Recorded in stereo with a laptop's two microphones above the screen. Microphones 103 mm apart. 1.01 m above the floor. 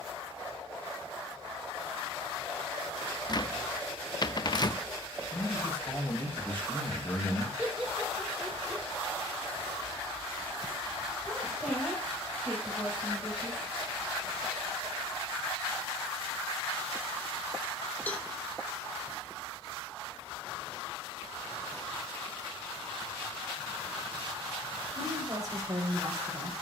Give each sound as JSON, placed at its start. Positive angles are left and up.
{"t": 3.3, "sound": "a cupboard door", "side_deg": 40, "distance_m": 0.6}
{"t": 5.3, "sound": "a man speaking", "side_deg": 15, "distance_m": 7.0}
{"t": 7.6, "sound": "laughter", "side_deg": -15, "distance_m": 5.5}
{"t": 11.2, "sound": "a woman speaking", "side_deg": 0, "distance_m": 7.5}
{"t": 18.1, "sound": "a cowbell", "side_deg": 15, "distance_m": 2.5}
{"t": 24.9, "sound": "a woman speaking", "side_deg": -30, "distance_m": 5.0}